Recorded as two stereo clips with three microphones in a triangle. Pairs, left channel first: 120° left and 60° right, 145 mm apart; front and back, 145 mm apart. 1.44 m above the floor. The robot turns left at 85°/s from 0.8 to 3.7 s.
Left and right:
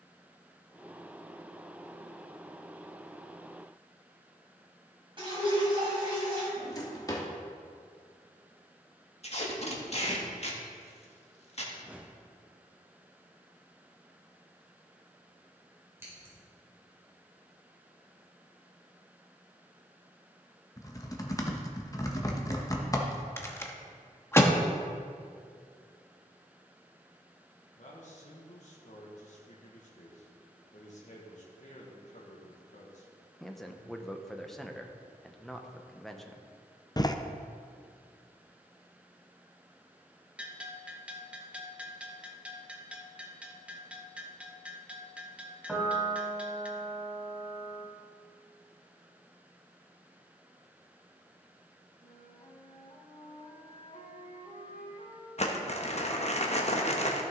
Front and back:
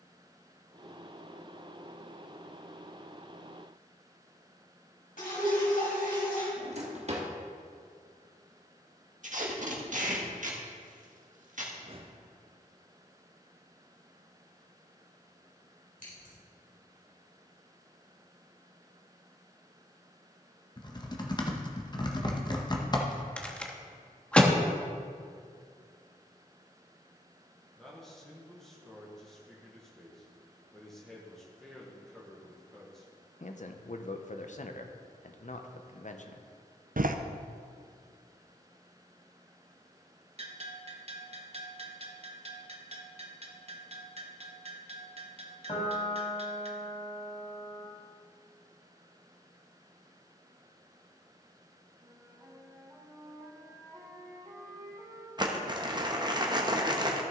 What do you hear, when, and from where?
5.2 s dripping: 5° right, 3.5 m
6.6 s a drawer: 175° left, 1.2 m
9.2 s tape being pulled: 160° left, 1.4 m
11.7 s a whoosh: 140° right, 0.6 m
16.0 s scissors: 10° left, 3.5 m
20.8 s typing on a keyboard: 55° left, 1.0 m
23.4 s a rattle: 75° left, 0.9 m
27.8 s a man speaking: 90° left, 1.5 m
33.4 s a man speaking: 30° left, 0.8 m
37.0 s a door slam: 175° right, 0.5 m
40.4 s a bell: 140° right, 1.0 m
45.7 s a piano: 30° left, 1.7 m
52.0 s a flute: 115° left, 2.5 m
55.4 s crumpling: 130° left, 0.9 m